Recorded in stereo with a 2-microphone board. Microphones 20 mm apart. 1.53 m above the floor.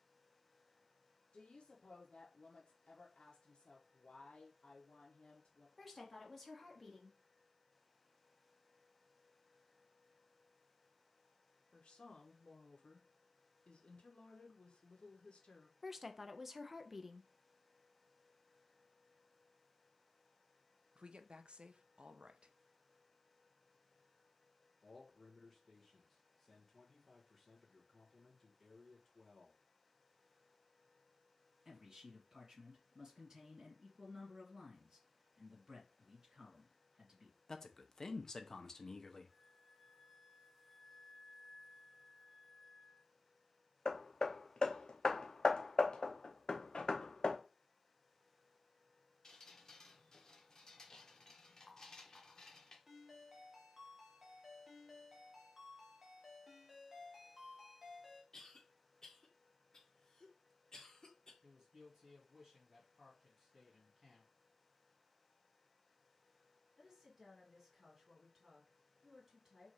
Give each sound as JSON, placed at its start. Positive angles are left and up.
{"t": 1.3, "sound": "a woman speaking", "side_deg": 60, "distance_m": 0.7}
{"t": 5.8, "sound": "a woman speaking", "side_deg": 10, "distance_m": 1.5}
{"t": 11.7, "sound": "a woman speaking", "side_deg": 55, "distance_m": 0.8}
{"t": 15.8, "sound": "a woman speaking", "side_deg": -5, "distance_m": 0.5}
{"t": 20.9, "sound": "a woman speaking", "side_deg": -60, "distance_m": 0.5}
{"t": 24.8, "sound": "a man speaking", "side_deg": 5, "distance_m": 1.6}
{"t": 31.6, "sound": "a man speaking", "side_deg": -40, "distance_m": 2.5}
{"t": 37.5, "sound": "a man speaking", "side_deg": 30, "distance_m": 0.6}
{"t": 39.3, "sound": "a flute", "side_deg": -20, "distance_m": 1.7}
{"t": 43.9, "sound": "hammering", "side_deg": 45, "distance_m": 0.7}
{"t": 49.2, "sound": "dripping", "side_deg": 25, "distance_m": 1.0}
{"t": 52.9, "sound": "a ringtone", "side_deg": -10, "distance_m": 1.2}
{"t": 58.3, "sound": "a cough", "side_deg": 30, "distance_m": 1.3}
{"t": 61.4, "sound": "a man speaking", "side_deg": -30, "distance_m": 1.6}
{"t": 66.8, "sound": "a woman speaking", "side_deg": -15, "distance_m": 2.5}